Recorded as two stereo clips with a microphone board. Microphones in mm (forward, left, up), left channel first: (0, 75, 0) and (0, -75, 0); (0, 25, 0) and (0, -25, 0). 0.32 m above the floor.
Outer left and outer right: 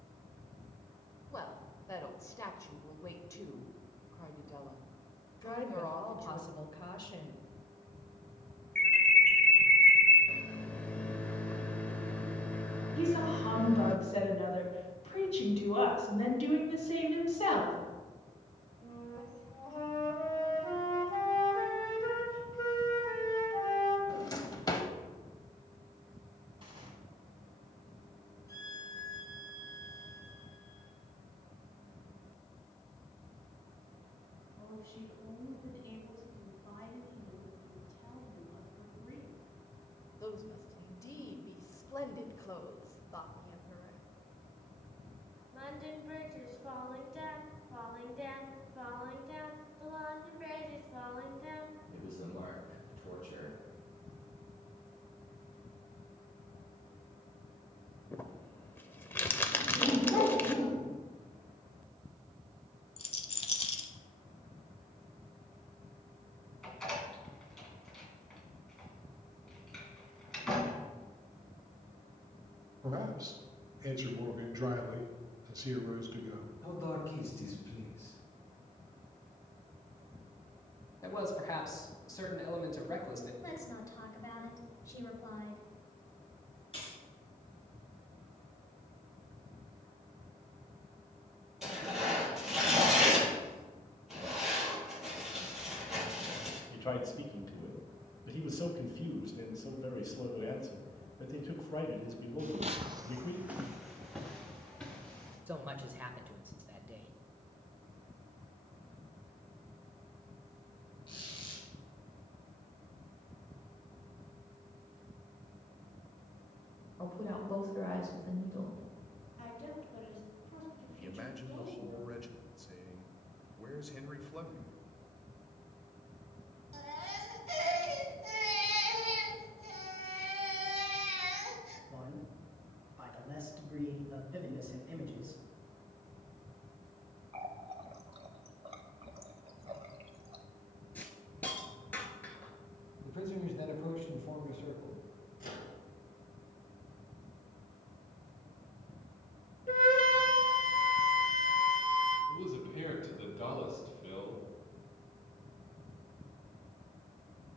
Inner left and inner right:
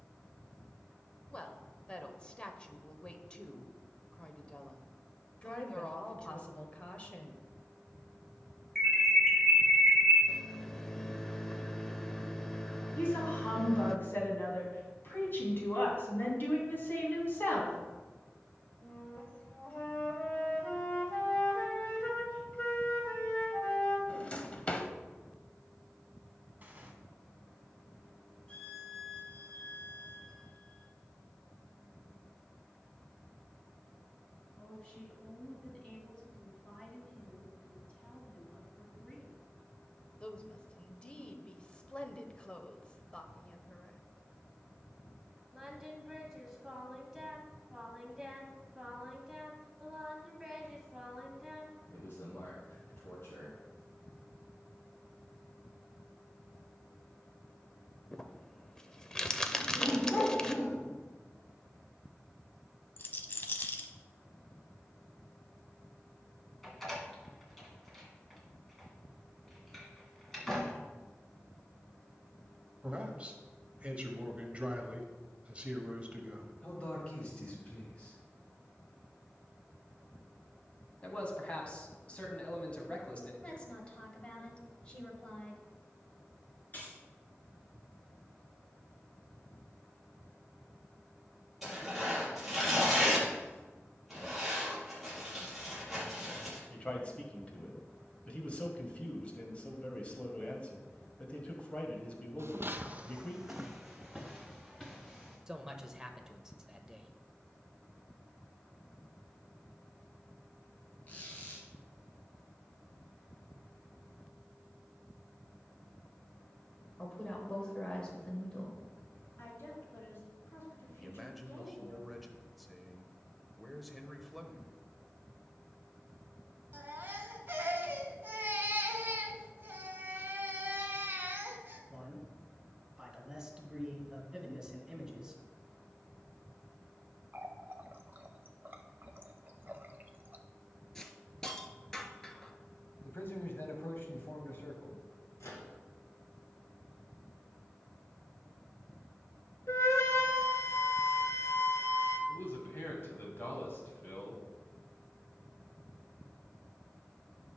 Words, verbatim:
Well, that old statue will wait too, cried Adela. Drive with all possible caution. He's a humbug, said another, preaching to us and then doing the same himself. She'd only been able to confide in him and tell him of her grief. Those must indeed be splendid clothes, thought the emperor. London Bridge is falling down, falling down, falling down. The London Bridge is falling down. It was a mark of torture. Perhaps, answered Morgan dryly, as he arose to go. How dark is this place? There was, perhaps, a certain element of recklessness. Let's not talk about it, she replied. He tried speaking to it, but he was so confused and so very slow to answer that they took fright at his bewilderment. So much has happened to him since that day. I'll put out both their eyes with a needle. I get what it is perfect. Imagine the whole regiment saying, "Where's Henry Fleming?" One, by a less degree of vividness in images. The prisoners then approached and formed a circle. It was apparent to the dullest, Phil.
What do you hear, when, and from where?
1.3 s a woman speaking: 20° left (ahead or behind), 0.9 m
5.4 s a woman speaking: 30° left (ahead or behind), 1.2 m
8.8 s an alarm: 10° left (ahead or behind), 3.5 m
10.3 s a microwave: 10° left (ahead or behind), 0.6 m
13.0 s a woman speaking: 50° left (ahead or behind), 2.5 m
18.8 s a flute: 30° left (ahead or behind), 1.8 m
24.1 s a drawer: 25° left (ahead or behind), 0.8 m
26.6 s tearing paper: 35° right (ahead or behind), 1.9 m
28.5 s a violin: 25° left (ahead or behind), 1.5 m
34.6 s a woman speaking: 20° left (ahead or behind), 3 m
40.2 s a woman speaking: 20° left (ahead or behind), 1.0 m
45.5 s singing: 5° right (ahead or behind), 1.8 m
51.9 s a man speaking: 50° left (ahead or behind), 3 m
58.1 s crumpling: 15° left (ahead or behind), 0.7 m
59.5 s a dog barking: 20° left (ahead or behind), 4 m
63.0 s a rattle: 45° left (ahead or behind), 0.9 m
66.6 s a door slam: 5° left (ahead or behind), 2.5 m
72.8 s a man speaking: 25° right (ahead or behind), 1.5 m
76.6 s a man speaking: 20° left (ahead or behind), 5 m
81.0 s a man speaking: 25° left (ahead or behind), 2.5 m
83.4 s a woman speaking: 25° left (ahead or behind), 2.0 m
86.7 s keys jangling: 40° left (ahead or behind), 3.5 m
91.6 s tearing paper: centre (ahead or behind), 4.5 m
96.7 s a man speaking: 25° left (ahead or behind), 1.8 m
102.4 s footsteps: 65° right (ahead or behind), 0.6 m; by 105.4 s 10° left (ahead or behind), 3 m
105.5 s a man speaking: 10° right (ahead or behind), 1.0 m
111.1 s a squeak: 35° left (ahead or behind), 2.5 m
117.0 s a woman speaking: 20° left (ahead or behind), 1.5 m
119.4 s a woman speaking: 55° left (ahead or behind), 4.5 m
121.0 s a man speaking: centre (ahead or behind), 1.0 m
126.7 s a baby crying: 50° right (ahead or behind), 1.1 m
131.9 s a man speaking: 15° right (ahead or behind), 3 m
137.3 s a running tap: 45° right (ahead or behind), 0.8 m
140.9 s a hiss: 10° left (ahead or behind), 1.2 m
143.0 s a man speaking: 50° left (ahead or behind), 1.8 m
145.4 s a microwave: 75° left (ahead or behind), 3.5 m
149.7 s a flute: 75° left (ahead or behind), 1.1 m
152.3 s a man speaking: 50° left (ahead or behind), 2.5 m